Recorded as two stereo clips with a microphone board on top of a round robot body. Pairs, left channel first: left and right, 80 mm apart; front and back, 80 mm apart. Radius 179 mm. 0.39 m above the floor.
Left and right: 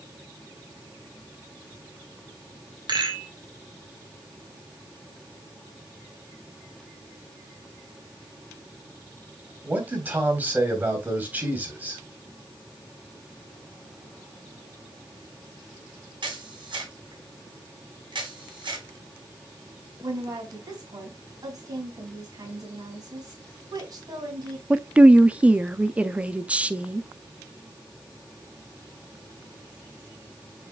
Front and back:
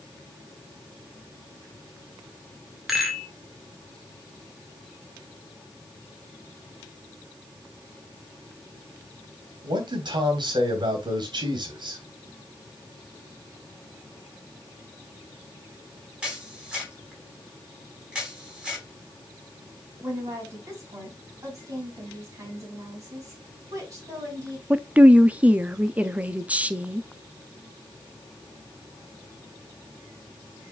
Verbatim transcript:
What did Tom say about those cheeses? When arrived at this point, abstain from these kinds of analyses, which, though indeed... What do you hear? Reiterated she.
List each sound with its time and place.
2.9 s a rattle: 95° right, 2.5 m
9.6 s a man speaking: 160° right, 3 m
16.2 s a camera shutter: 100° right, 5.5 m
20.0 s a woman speaking: 130° right, 4.5 m
24.7 s a woman speaking: 135° right, 0.8 m